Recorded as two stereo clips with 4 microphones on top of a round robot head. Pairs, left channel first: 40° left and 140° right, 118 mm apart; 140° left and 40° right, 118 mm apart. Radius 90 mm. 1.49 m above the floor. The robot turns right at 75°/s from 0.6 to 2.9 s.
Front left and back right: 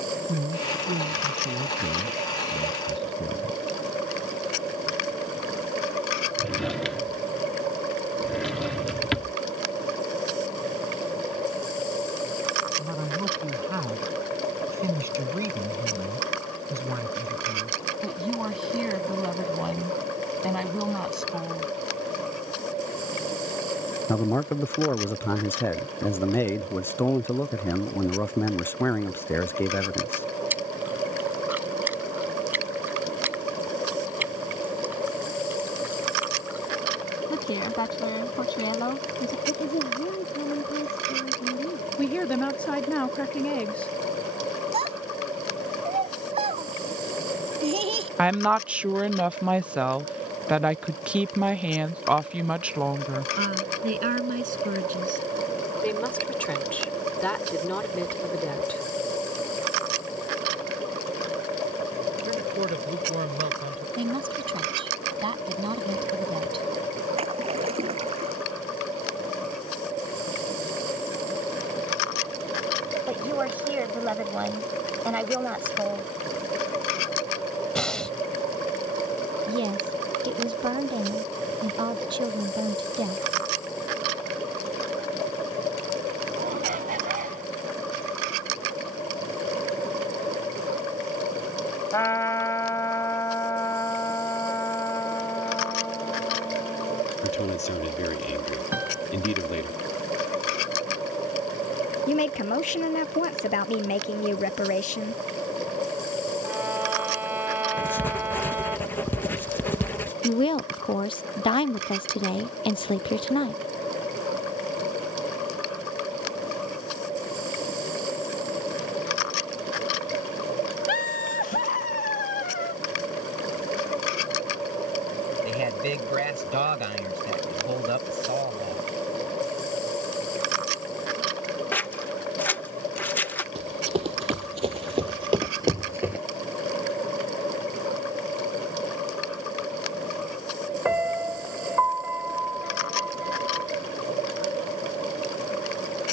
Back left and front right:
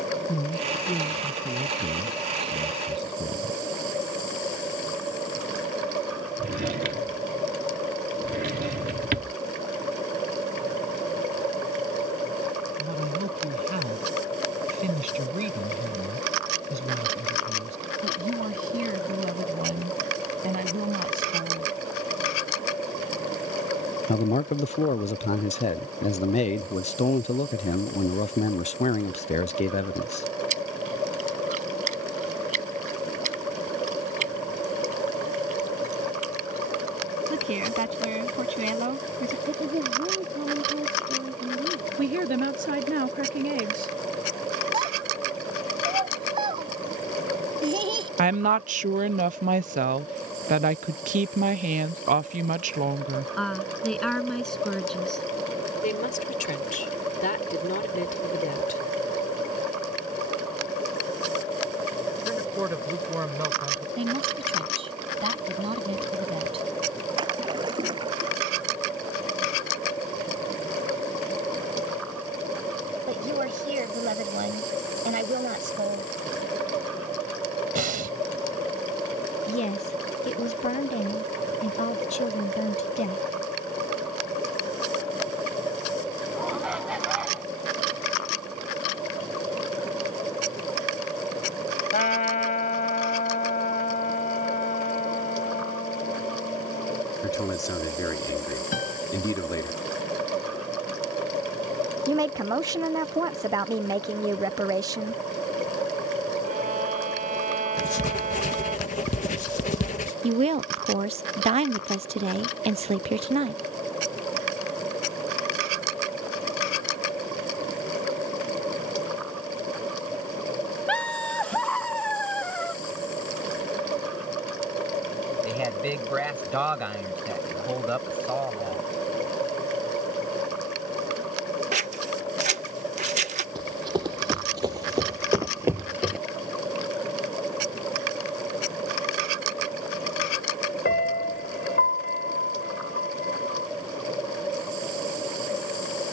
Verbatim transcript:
Mhm. Ja, okay, okay. Ja, verstehe. "But I hope you have finished your reading, Hannah," his wife interposed. "But you are here, beloved one, and I will not scold." Now the mark of the floor was upon his head, as the maid, who had stolen to look at him when the rough men were swearing upstairs, gave evidence. Look here, Bachelor Portuelo. It, it is a very commonplace story indeed. We hear them outside now, cracking eggs. I'm not sure enough myself that I could keep my hands off you much longer. Ah, they are my scourges. We must retrench. That did not admit of a doubt. Turn a quart of lukewarm milk onto... They must retrench. That did not admit of a doubt. But you are here, beloved one, and I will not scold. Yes, it was burned down, and all the children burned to death. Her tone had sounded very angry. Indeed, of late. You made commotion enough once about me making you reparation. You will, of course, dine with us today and sleep here tonight. They had big brass dog irons that could hold up a saw log.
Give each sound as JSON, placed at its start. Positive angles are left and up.
{"t": 0.3, "sound": "a man speaking", "azimuth_deg": -170}
{"t": 6.4, "sound": "a drawer", "azimuth_deg": -45}
{"t": 12.8, "sound": "a woman speaking", "azimuth_deg": -70}
{"t": 18.0, "sound": "a woman speaking", "azimuth_deg": -50}
{"t": 24.1, "sound": "a man speaking", "azimuth_deg": 115}
{"t": 30.5, "sound": "chewing", "azimuth_deg": -60}
{"t": 37.3, "sound": "a woman speaking", "azimuth_deg": -15}
{"t": 39.5, "sound": "a woman speaking", "azimuth_deg": 10}
{"t": 42.0, "sound": "a woman speaking", "azimuth_deg": -35}
{"t": 44.7, "sound": "a child speaking", "azimuth_deg": -95}
{"t": 48.2, "sound": "a woman speaking", "azimuth_deg": -55}
{"t": 53.4, "sound": "a woman speaking", "azimuth_deg": -135}
{"t": 55.8, "sound": "a woman speaking", "azimuth_deg": 120}
{"t": 62.2, "sound": "a man speaking", "azimuth_deg": -115}
{"t": 64.0, "sound": "a woman speaking", "azimuth_deg": -90}
{"t": 67.2, "sound": "a splash", "azimuth_deg": -95}
{"t": 73.1, "sound": "a woman speaking", "azimuth_deg": -60}
{"t": 77.8, "sound": "breathing", "azimuth_deg": -40}
{"t": 79.5, "sound": "a woman speaking", "azimuth_deg": 170}
{"t": 86.3, "sound": "a shout", "azimuth_deg": -125}
{"t": 91.9, "sound": "a trumpet", "azimuth_deg": 115}
{"t": 97.2, "sound": "a man speaking", "azimuth_deg": 75}
{"t": 98.7, "sound": "a piano", "azimuth_deg": 150}
{"t": 102.1, "sound": "a woman speaking", "azimuth_deg": 20}
{"t": 106.4, "sound": "a violin", "azimuth_deg": -65}
{"t": 107.8, "sound": "writing", "azimuth_deg": 115}
{"t": 110.2, "sound": "a woman speaking", "azimuth_deg": -5}
{"t": 120.9, "sound": "laughter", "azimuth_deg": 55}
{"t": 125.5, "sound": "a man speaking", "azimuth_deg": -120}
{"t": 131.7, "sound": "scissors", "azimuth_deg": -30}
{"t": 133.6, "sound": "running footsteps", "azimuth_deg": -100}
{"t": 140.8, "sound": "a piano", "azimuth_deg": 145}